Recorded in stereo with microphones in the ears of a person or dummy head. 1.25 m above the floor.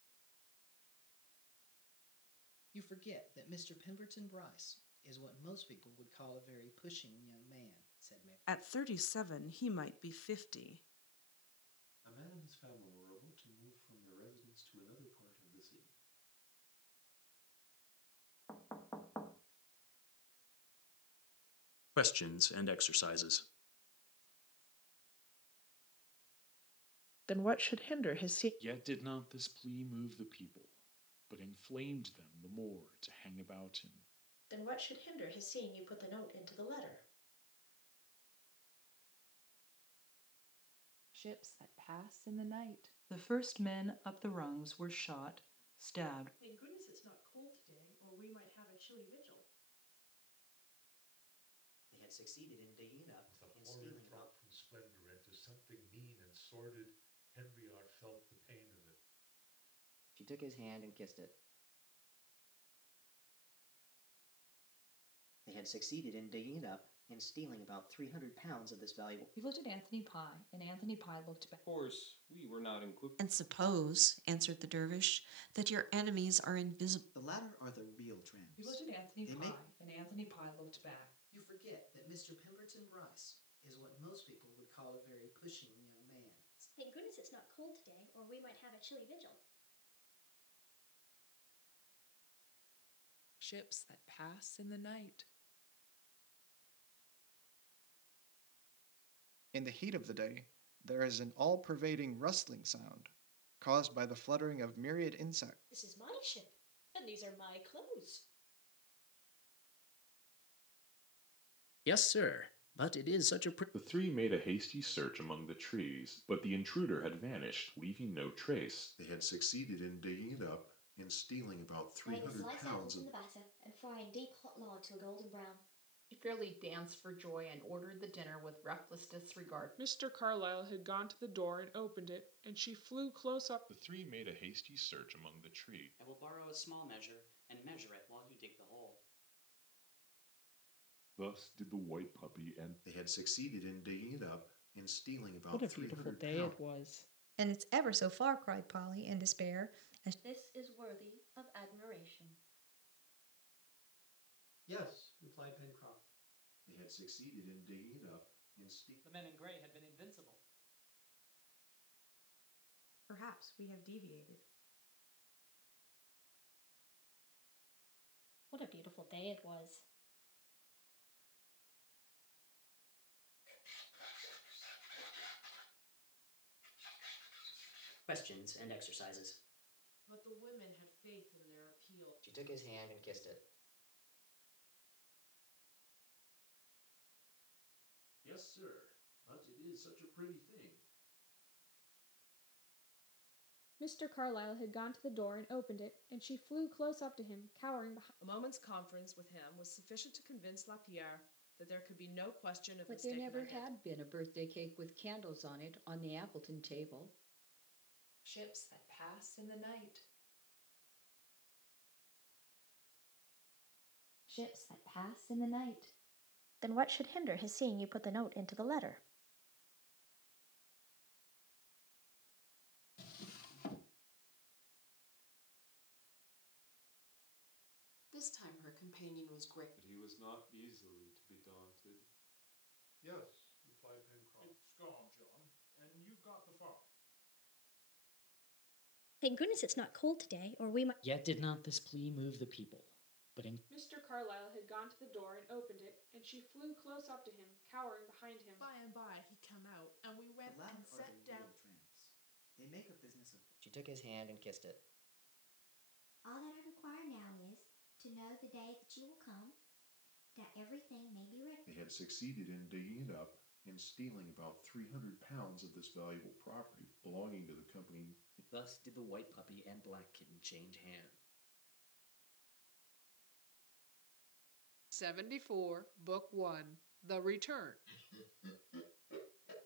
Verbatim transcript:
You forget that Mister Pemberton Bryce is what most people would call a very pushing young man, said Mary. At thirty-seven, he might be fifty. A man and his family were about to move from their residence to another part of the city. Questions and exercises. Then what should hinder his seeking? Yet did not this plea move the people, but inflamed them the more to hang about him. Then what should hinder his seeing you put the note into the letter? Ships that pass in the night. The first men up the rungs were shot, stabbed. Thank goodness it's not cold today, or we might have a chilly vigil. They had succeeded in digging up and stealing drop from splendor into something mean and sordid. Henriot felt the pain of it. She took his hand and kissed it. They had succeeded in digging it up and stealing about three hundred pounds of this valuable. We looked at Anthony Pye, and Anthony Pye looked back. Of course, we were not included. And suppose, answered the dervish, that your enemies are invisible. The latter are the real trends. We looked at Anthony they Pye, make... and Anthony Pye looked back. You forget that Mister Pemberton Bryce is what most people would call a very pushing young man. Thank goodness it's not cold today, or we might have a chilly vigil. Ships that pass in the night. In the heat of the day, there is an all-pervading rustling sound, caused by the fluttering of myriad insects. This is my ship, and these are my clothes. Yes, sir, but it is such a pretty... The three made a hasty search among the trees, but the intruder had vanished, leaving no trace. They had succeeded in digging it up and stealing about three hundred pounds of... in the batter and frying deep hot lard to a golden brown. He fairly danced for joy and ordered the dinner with reckless disregard. Mister Carlyle had gone to the door and opened it, and she flew close up. The three made a hasty search among the trees. I will borrow a small measure and measure it while you dig the hole. Thus did the white puppy, and they had succeeded in digging it up and stealing about three hundred pounds. What a beautiful day it was. And it's ever so far, cried Polly in despair. As this is worthy of admiration. Yes, replied Pencroft. They had succeeded in digging it up and stealing. The men in gray had been invincible. Perhaps we have deviated. What a beautiful day it was. Questions and exercises. But the women had faith in their appeal. She took his hand and kissed it. Yes, sir, but it is such a pretty thing. Mister Carlyle had gone to the door and opened it, and she flew close up to him, cowering behind. A moment's conference with him was sufficient to convince Lapierre that there could be no question of mistaken identity. But there never had been a birthday cake with candles on it on the Appleton table. Ships that pass in the night. Ships that pass in the night. Then what should hinder his seeing you put the note into the letter? This time her companion was great. But he was not easily to be daunted. Yes, replied Pencroft. It's gone, John, and you've got the fog. Thank goodness it's not cold today, or we might... Yet did not this plea move the people, but in... Mister Carlyle had gone to the door and opened it, and she flew close up to him, cowering behind him. By and by he come out, and we went and sat down... Tramps. They make a business of... She took his hand and kissed it. All that I require now is to know the day that you will come, that everything may be ready. They had succeeded in digging it up and stealing about three hundred pounds of this valuable property belonging to the company. Thus did the white puppy and black kitten change hands. seventy-four, Book one, The Return.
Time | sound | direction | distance
2.7 | a man speaking | 45° left (ahead or behind) | 1.5 m
8.5 | a woman speaking | 75° left (ahead or behind) | 0.9 m
12.0 | a man speaking | 75° left (ahead or behind) | 8 m
18.5 | knocking | 10° left (ahead or behind) | 1.3 m
22.0 | a man speaking | 85° left | 1.0 m
27.3 | a woman speaking | 5° left (ahead or behind) | 0.6 m
28.6 | a man speaking | centre (ahead or behind) | 1.2 m
34.5 | a woman speaking | 65° left (ahead or behind) | 4.5 m
41.1 | a woman speaking | 40° right (ahead or behind) | 0.7 m
43.1 | a woman speaking | 5° left (ahead or behind) | 1.4 m
46.4 | a woman speaking | 85° left | 8 m
51.9 | a man speaking | 85° left | 4.5 m
53.3 | a man speaking | 5° right (ahead or behind) | 4.5 m
60.2 | a man speaking | 5° right (ahead or behind) | 1.0 m
65.5 | a man speaking | 20° left (ahead or behind) | 2 m
69.4 | a woman speaking | 30° left (ahead or behind) | 2 m
71.7 | a man speaking | 30° left (ahead or behind) | 2 m
73.2 | a woman speaking | 60° right (ahead or behind) | 1.0 m
77.2 | a man speaking | 80° left | 2.5 m
78.6 | a woman speaking | 60° left (ahead or behind) | 5.5 m
81.3 | a man speaking | 75° left (ahead or behind) | 6 m
86.8 | a woman speaking | 60° left (ahead or behind) | 4 m
93.4 | a woman speaking | 55° left (ahead or behind) | 0.8 m
99.5 | a man speaking | 50° right (ahead or behind) | 0.7 m
105.7 | a woman speaking | 35° left (ahead or behind) | 4.5 m
111.9 | a man speaking | 55° left (ahead or behind) | 0.7 m
113.7 | a man speaking | centre (ahead or behind) | 0.9 m
119.0 | a man speaking | 80° left | 2.5 m
122.0 | a woman speaking | 40° left (ahead or behind) | 5.5 m
126.1 | a woman speaking | 10° right (ahead or behind) | 2.5 m
129.8 | a woman speaking | 25° right (ahead or behind) | 1.1 m
133.7 | a man speaking | 40° right (ahead or behind) | 1.2 m
136.0 | a man speaking | 45° left (ahead or behind) | 3 m
141.2 | a man speaking | centre (ahead or behind) | 1.0 m
142.8 | a man speaking | 80° left | 2.5 m
145.5 | a woman speaking | 40° left (ahead or behind) | 0.5 m
147.4 | a woman speaking | 55° right (ahead or behind) | 1.0 m
150.2 | a woman speaking | 10° right (ahead or behind) | 3 m
154.7 | a man speaking | 80° left | 7 m
156.7 | a man speaking | 75° left (ahead or behind) | 8.5 m
159.0 | a man speaking | 5° right (ahead or behind) | 3.5 m
163.1 | a woman speaking | 70° left (ahead or behind) | 1.2 m
168.5 | a woman speaking | 30° left (ahead or behind) | 1.8 m
173.5 | a squeak | 60° left (ahead or behind) | 5.5 m
178.1 | a man speaking | 45° left (ahead or behind) | 3 m
180.1 | a woman speaking | 70° left (ahead or behind) | 9.5 m
182.2 | a man speaking | 20° left (ahead or behind) | 5 m
188.2 | a man speaking | 85° left | 6 m
193.8 | a woman speaking | 20° left (ahead or behind) | 0.5 m
198.2 | a woman speaking | 60° left (ahead or behind) | 1.8 m
202.9 | a woman speaking | 10° right (ahead or behind) | 1.7 m
208.2 | a woman speaking | 55° left (ahead or behind) | 5.5 m
214.3 | a woman speaking | 25° left (ahead or behind) | 1.7 m
216.6 | a woman speaking | 20° right (ahead or behind) | 0.8 m
223.0 | a drawer | 50° left (ahead or behind) | 1.8 m
228.1 | a woman speaking | 85° left | 3 m
229.8 | a man speaking | 30° left (ahead or behind) | 3 m
233.0 | a man speaking | 60° left (ahead or behind) | 4.5 m
234.4 | a man speaking | 60° left (ahead or behind) | 5.5 m
239.2 | a woman speaking | 45° left (ahead or behind) | 0.7 m
241.0 | a man speaking | 35° left (ahead or behind) | 1.0 m
243.7 | a woman speaking | centre (ahead or behind) | 3 m
248.6 | a woman speaking | 70° left (ahead or behind) | 1.4 m
250.5 | a man speaking | 60° left (ahead or behind) | 3 m
253.6 | a man speaking | 30° right (ahead or behind) | 1.3 m
256.2 | a woman speaking | 80° left | 3 m
261.7 | a man speaking | 40° left (ahead or behind) | 2 m
268.5 | a man speaking | 50° left (ahead or behind) | 2.5 m
274.9 | a woman speaking | 55° right (ahead or behind) | 0.7 m
277.9 | laughter | 65° left (ahead or behind) | 9 m